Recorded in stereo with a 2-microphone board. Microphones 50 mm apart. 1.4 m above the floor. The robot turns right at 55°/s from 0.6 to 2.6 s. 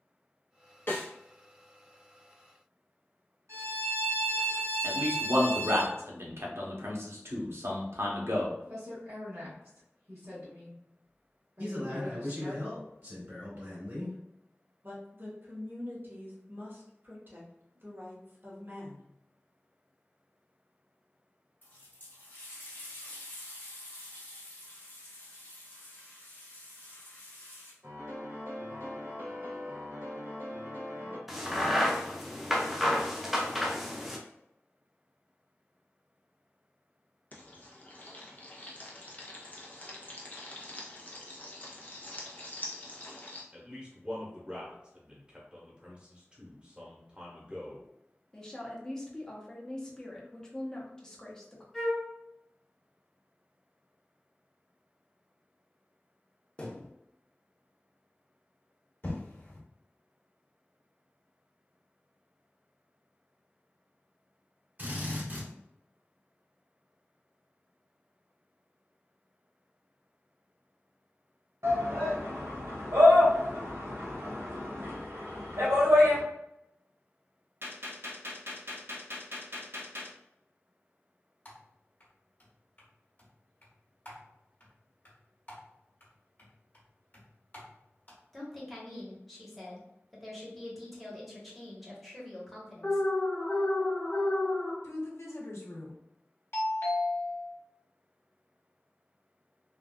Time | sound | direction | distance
0.9 | a snare drum | 50° left (ahead or behind) | 1.1 m
3.5 | a violin | 85° right | 1.7 m
4.8 | a man speaking | 65° right (ahead or behind) | 0.9 m
8.6 | a woman speaking | 65° right (ahead or behind) | 1.5 m
11.6 | a man speaking | 50° right (ahead or behind) | 1.9 m
14.8 | a woman speaking | 50° right (ahead or behind) | 1.3 m
21.6 | a running tap | 40° left (ahead or behind) | 1.3 m
27.8 | a piano | 70° right (ahead or behind) | 1.7 m
31.3 | a crack | 5° right (ahead or behind) | 0.5 m
37.3 | frying | 35° left (ahead or behind) | 0.7 m
43.5 | a man speaking | 20° right (ahead or behind) | 0.7 m
48.3 | a woman speaking | 15° left (ahead or behind) | 0.8 m
51.7 | a flute | 10° left (ahead or behind) | 1.3 m
56.6 | a thud | 25° left (ahead or behind) | 0.8 m
59.0 | an explosion | 50° left (ahead or behind) | 1.0 m
64.8 | a drill | 45° right (ahead or behind) | 1.8 m
71.6 | a shout | 90° right | 1.3 m
77.6 | a gunshot | 55° right (ahead or behind) | 0.5 m
81.5 | typing on a keyboard | 40° left (ahead or behind) | 1.3 m
88.3 | a woman speaking | centre (ahead or behind) | 1.2 m
92.8 | an alarm | 35° left (ahead or behind) | 0.9 m
94.8 | a woman speaking | 70° left (ahead or behind) | 0.9 m
96.5 | a doorbell | 60° left (ahead or behind) | 1.1 m